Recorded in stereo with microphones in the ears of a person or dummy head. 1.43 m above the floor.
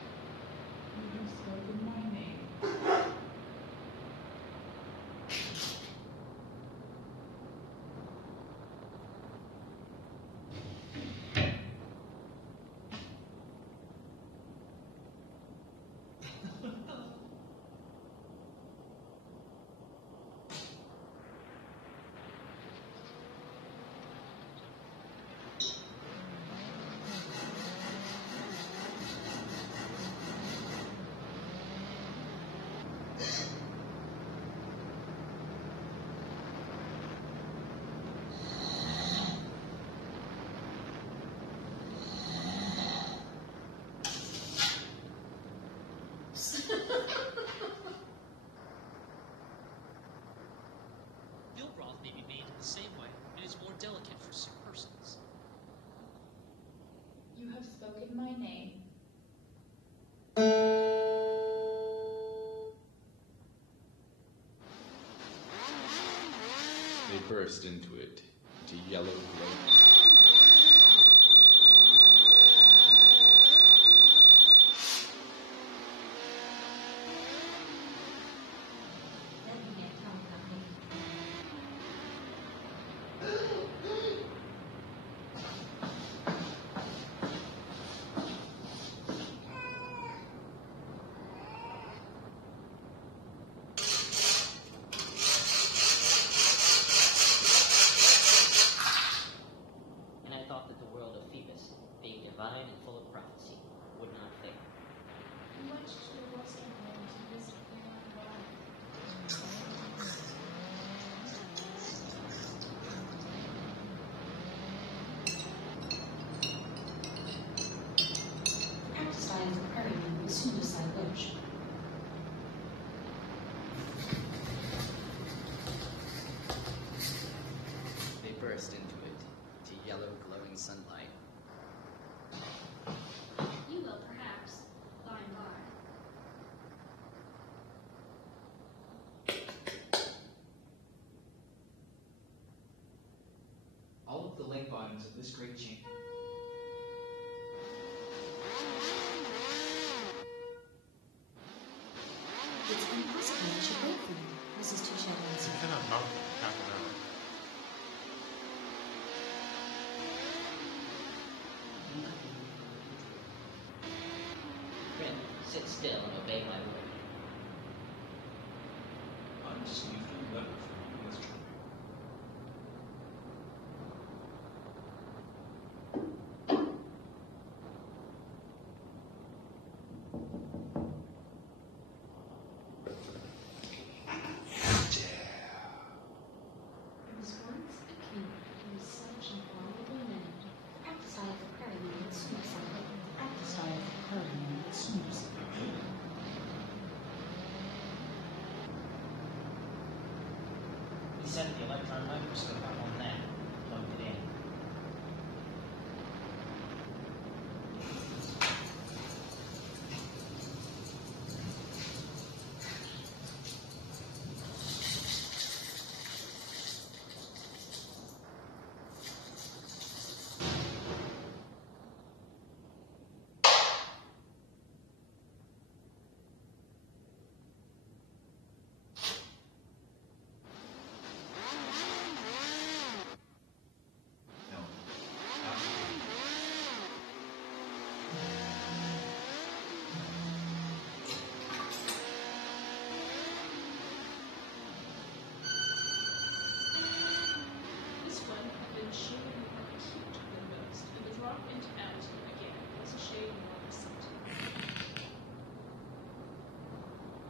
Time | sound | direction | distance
0.9 | a woman speaking | 45° left (ahead or behind) | 1.4 m
2.6 | a dog barking | 20° right (ahead or behind) | 1.2 m
5.3 | tearing paper | 70° left (ahead or behind) | 2 m
10.5 | a drawer | 60° right (ahead or behind) | 3 m
12.9 | a thud | 5° right (ahead or behind) | 0.7 m
16.2 | a giggle | 35° right (ahead or behind) | 0.9 m
20.5 | a snare drum | 60° left (ahead or behind) | 2 m
25.6 | a cowbell | 10° left (ahead or behind) | 2.0 m
27.0 | sawing | 65° left (ahead or behind) | 1.5 m
33.2 | a gasp | 60° left (ahead or behind) | 1.8 m
38.3 | snoring | 50° right (ahead or behind) | 0.8 m
44.0 | chewing | 75° left (ahead or behind) | 2 m
46.4 | a giggle | 15° right (ahead or behind) | 1.7 m
51.5 | a man speaking | 60° right (ahead or behind) | 0.5 m
57.3 | a woman speaking | 20° left (ahead or behind) | 2.5 m
60.4 | a guitar | 25° left (ahead or behind) | 1.6 m
67.1 | a man speaking | 25° left (ahead or behind) | 0.6 m
69.7 | a fire alarm | 65° right (ahead or behind) | 2.5 m
74.7 | a whoosh | 70° left (ahead or behind) | 1.9 m
79.4 | a woman speaking | 55° right (ahead or behind) | 1.5 m
83.2 | breathing | 50° left (ahead or behind) | 1.6 m
85.3 | footsteps | 15° left (ahead or behind) | 1.7 m
89.4 | a cat meowing | 15° right (ahead or behind) | 1.9 m
93.8 | sawing | 45° right (ahead or behind) | 0.7 m
98.8 | crushing | 50° right (ahead or behind) | 1.7 m
100.2 | a man speaking | 25° left (ahead or behind) | 0.7 m
105.5 | a woman speaking | 25° left (ahead or behind) | 1.6 m
108.9 | chewing | 15° right (ahead or behind) | 0.7 m
115.3 | a clink | 45° right (ahead or behind) | 0.8 m
118.8 | a woman speaking | 35° left (ahead or behind) | 3.5 m
123.7 | writing | 10° right (ahead or behind) | 0.9 m
128.2 | a man speaking | 55° left (ahead or behind) | 0.7 m
132.3 | footsteps | 20° left (ahead or behind) | 1.9 m
133.7 | a woman speaking | 30° left (ahead or behind) | 3 m
139.3 | a clap | 10° left (ahead or behind) | 0.6 m
144.1 | a man speaking | 60° right (ahead or behind) | 1.5 m
145.8 | a flute | 40° left (ahead or behind) | 2 m
152.7 | a woman speaking | 75° right (ahead or behind) | 0.8 m
155.4 | a man speaking | 45° left (ahead or behind) | 0.6 m
161.8 | a man speaking | 80° left | 3 m
165.0 | a man speaking | 45° right (ahead or behind) | 1.4 m
169.4 | a man speaking | 55° left (ahead or behind) | 2 m
175.9 | dishes clattering | 35° left (ahead or behind) | 3.5 m
179.9 | knocking | 5° left (ahead or behind) | 1.3 m
182.9 | a hiss | 35° left (ahead or behind) | 0.8 m
184.9 | whispering | 40° right (ahead or behind) | 2 m
187.1 | a woman speaking | 40° left (ahead or behind) | 1.3 m
190.7 | a woman speaking | centre (ahead or behind) | 1.6 m
193.0 | a woman speaking | 30° left (ahead or behind) | 1.0 m
195.3 | a cough | 80° left | 3 m
201.2 | a man speaking | centre (ahead or behind) | 1.8 m
207.8 | ticking | 75° left (ahead or behind) | 3 m
214.4 | crumpling | 50° left (ahead or behind) | 1.9 m
220.4 | an explosion | 85° right | 1.7 m
223.4 | a clap | 45° left (ahead or behind) | 3 m
229.0 | chopping | 55° right (ahead or behind) | 1.1 m
234.5 | a man speaking | 15° left (ahead or behind) | 2 m
238.1 | a phone buzzing | 70° right (ahead or behind) | 2.5 m
241.1 | a dropped coin | 25° left (ahead or behind) | 1.8 m
245.4 | a violin | 65° right (ahead or behind) | 2.5 m
248.0 | a woman speaking | 65° left (ahead or behind) | 0.8 m
254.2 | a squeak | 10° left (ahead or behind) | 0.5 m